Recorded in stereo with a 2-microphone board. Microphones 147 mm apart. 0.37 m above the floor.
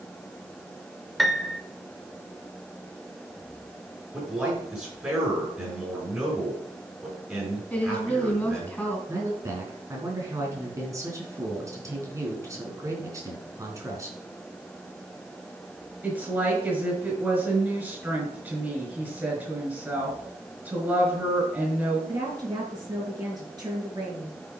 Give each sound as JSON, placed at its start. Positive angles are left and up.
{"t": 1.2, "sound": "a piano", "side_deg": 0, "distance_m": 0.9}
{"t": 4.1, "sound": "a man speaking", "side_deg": -10, "distance_m": 5.0}
{"t": 7.7, "sound": "a woman speaking", "side_deg": 10, "distance_m": 3.5}
{"t": 9.1, "sound": "a man speaking", "side_deg": -20, "distance_m": 3.5}
{"t": 16.0, "sound": "a woman speaking", "side_deg": -10, "distance_m": 5.5}
{"t": 22.1, "sound": "a woman speaking", "side_deg": -25, "distance_m": 5.5}